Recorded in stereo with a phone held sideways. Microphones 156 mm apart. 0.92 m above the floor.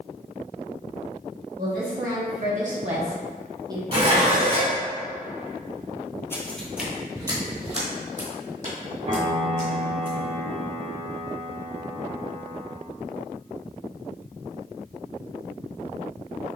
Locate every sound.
1.6 s a woman speaking: 65° right (ahead or behind), 1.6 m; by 3.8 s 20° right (ahead or behind), 0.9 m
3.9 s dishes clattering: 40° right (ahead or behind), 1.1 m
6.3 s footsteps: 15° left (ahead or behind), 1.0 m; by 10.1 s 65° right (ahead or behind), 3 m
9.1 s a piano: 50° right (ahead or behind), 0.8 m